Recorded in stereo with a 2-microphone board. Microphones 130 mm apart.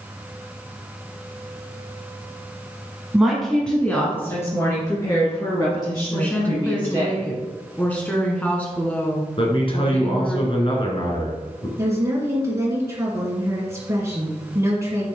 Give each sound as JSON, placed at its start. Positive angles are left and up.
{"t": 3.1, "sound": "a woman speaking", "side_deg": -5, "distance_m": 1.2}
{"t": 6.1, "sound": "a woman speaking", "side_deg": 10, "distance_m": 2.0}
{"t": 9.4, "sound": "a man speaking", "side_deg": 45, "distance_m": 1.6}
{"t": 11.8, "sound": "a woman speaking", "side_deg": -25, "distance_m": 2.5}